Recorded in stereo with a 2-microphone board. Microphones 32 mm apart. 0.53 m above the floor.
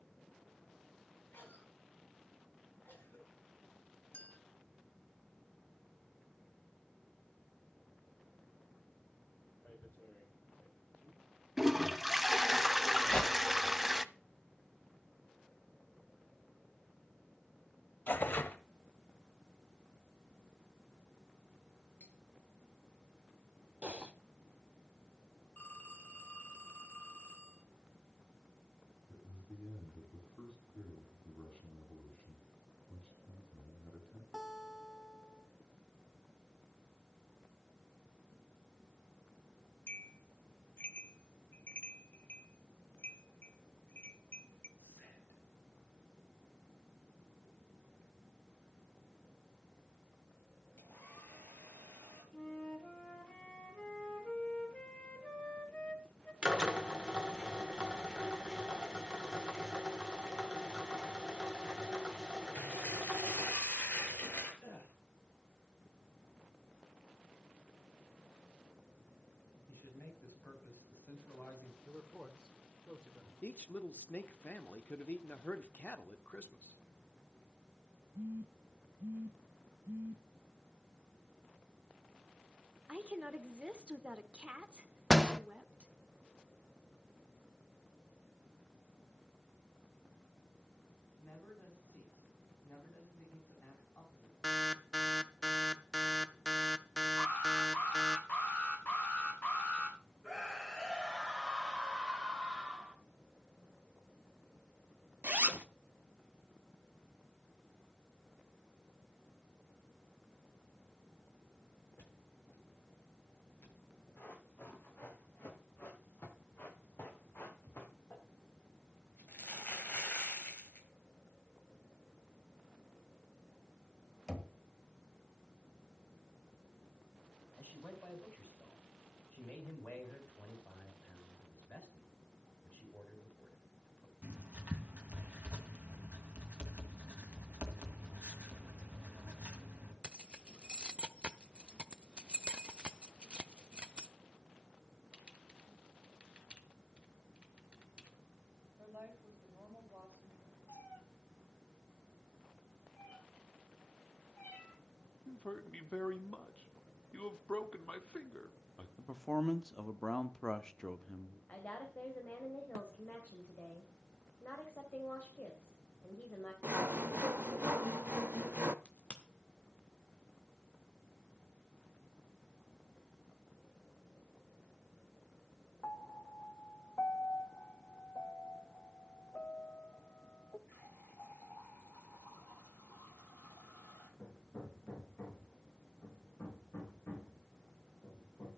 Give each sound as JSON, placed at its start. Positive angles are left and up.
{"t": 1.3, "sound": "a cough", "side_deg": 80, "distance_m": 10.0}
{"t": 4.1, "sound": "a clink", "side_deg": 45, "distance_m": 0.9}
{"t": 9.6, "sound": "tearing paper", "side_deg": 55, "distance_m": 3.5}
{"t": 11.6, "sound": "a toilet flushing", "side_deg": -5, "distance_m": 0.6}
{"t": 13.1, "sound": "a whoosh", "side_deg": 30, "distance_m": 1.6}
{"t": 18.1, "sound": "tearing paper", "side_deg": 65, "distance_m": 0.9}
{"t": 22.0, "sound": "cutlery clinking", "side_deg": 70, "distance_m": 5.0}
{"t": 23.8, "sound": "typing on a keyboard", "side_deg": -40, "distance_m": 0.9}
{"t": 25.6, "sound": "a phone ringing", "side_deg": 55, "distance_m": 4.5}
{"t": 29.1, "sound": "a man speaking", "side_deg": 40, "distance_m": 3.5}
{"t": 34.3, "sound": "a guitar", "side_deg": 0, "distance_m": 2.0}
{"t": 39.9, "sound": "a bell", "side_deg": 80, "distance_m": 0.7}
{"t": 44.8, "sound": "whispering", "side_deg": 55, "distance_m": 3.5}
{"t": 50.8, "sound": "a hair dryer", "side_deg": 85, "distance_m": 7.0}
{"t": 52.3, "sound": "a flute", "side_deg": 35, "distance_m": 1.9}
{"t": 56.4, "sound": "a drill", "side_deg": -25, "distance_m": 1.6}
{"t": 62.5, "sound": "dishes clattering", "side_deg": 75, "distance_m": 6.5}
{"t": 64.6, "sound": "a gasp", "side_deg": 85, "distance_m": 6.0}
{"t": 69.7, "sound": "a man speaking", "side_deg": 70, "distance_m": 4.5}
{"t": 71.8, "sound": "a man speaking", "side_deg": -20, "distance_m": 2.0}
{"t": 73.4, "sound": "a man speaking", "side_deg": 45, "distance_m": 0.9}
{"t": 78.1, "sound": "a phone buzzing", "side_deg": -85, "distance_m": 1.7}
{"t": 82.9, "sound": "a woman speaking", "side_deg": -35, "distance_m": 1.3}
{"t": 85.1, "sound": "a door slam", "side_deg": 5, "distance_m": 0.6}
{"t": 91.2, "sound": "a man speaking", "side_deg": 60, "distance_m": 4.5}
{"t": 94.4, "sound": "an alarm", "side_deg": 15, "distance_m": 0.8}
{"t": 97.2, "sound": "an alarm", "side_deg": 50, "distance_m": 4.5}
{"t": 100.2, "sound": "a scream", "side_deg": 10, "distance_m": 3.0}
{"t": 105.2, "sound": "a zipper", "side_deg": -50, "distance_m": 0.6}
{"t": 112.0, "sound": "footsteps", "side_deg": 75, "distance_m": 9.5}
{"t": 114.2, "sound": "running footsteps", "side_deg": 75, "distance_m": 7.5}
{"t": 118.1, "sound": "crumpling", "side_deg": 70, "distance_m": 3.5}
{"t": 124.3, "sound": "knocking", "side_deg": 10, "distance_m": 1.7}
{"t": 127.6, "sound": "a man speaking", "side_deg": 45, "distance_m": 4.0}
{"t": 134.2, "sound": "writing", "side_deg": -45, "distance_m": 2.0}
{"t": 140.0, "sound": "keys jangling", "side_deg": -30, "distance_m": 0.5}
{"t": 145.1, "sound": "typing on a keyboard", "side_deg": -30, "distance_m": 1.4}
{"t": 148.8, "sound": "a woman speaking", "side_deg": -45, "distance_m": 2.5}
{"t": 150.7, "sound": "a cat meowing", "side_deg": 90, "distance_m": 9.0}
{"t": 155.3, "sound": "a man speaking", "side_deg": 35, "distance_m": 0.9}
{"t": 159.0, "sound": "a man speaking", "side_deg": 20, "distance_m": 0.7}
{"t": 161.5, "sound": "a woman speaking", "side_deg": 55, "distance_m": 2.5}
{"t": 166.6, "sound": "sawing", "side_deg": -65, "distance_m": 0.6}
{"t": 168.8, "sound": "a crack", "side_deg": 45, "distance_m": 1.8}
{"t": 175.8, "sound": "a piano", "side_deg": 55, "distance_m": 0.5}
{"t": 180.7, "sound": "a running tap", "side_deg": 80, "distance_m": 8.5}
{"t": 184.2, "sound": "hammering", "side_deg": 80, "distance_m": 5.0}